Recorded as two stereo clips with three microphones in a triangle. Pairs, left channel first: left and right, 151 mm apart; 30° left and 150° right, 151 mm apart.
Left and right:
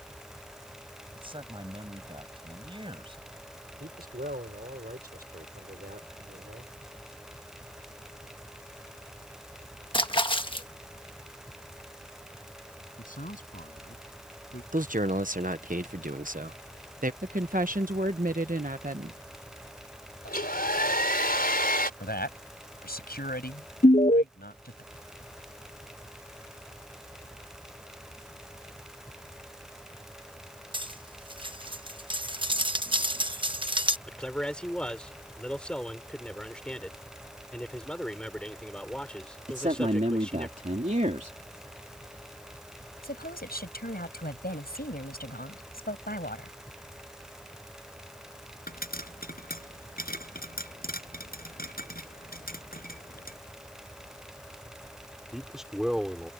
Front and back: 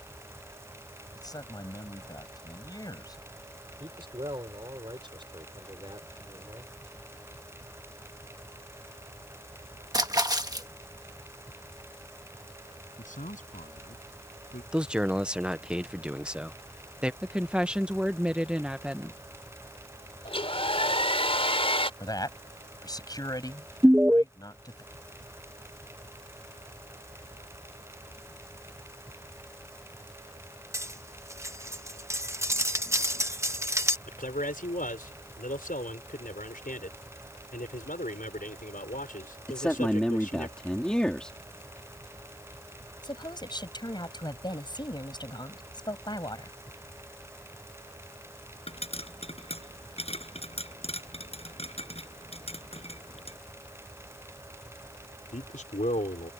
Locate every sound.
1.1 s a man speaking: 35° right
3.8 s a man speaking: 90° right
9.9 s a splash: 145° left
13.0 s a man speaking: 60° left
14.7 s a man speaking: 65° right
17.2 s a woman speaking: 65° right
20.2 s a hair dryer: 80° left
22.0 s a man speaking: 95° left
23.8 s an alarm: 135° left
30.7 s cutlery clinking: 95° right
34.1 s a man speaking: 5° left
39.5 s a man speaking: 55° right
43.0 s a woman speaking: 90° left
48.7 s a pop: 75° left
55.3 s a man speaking: 5° right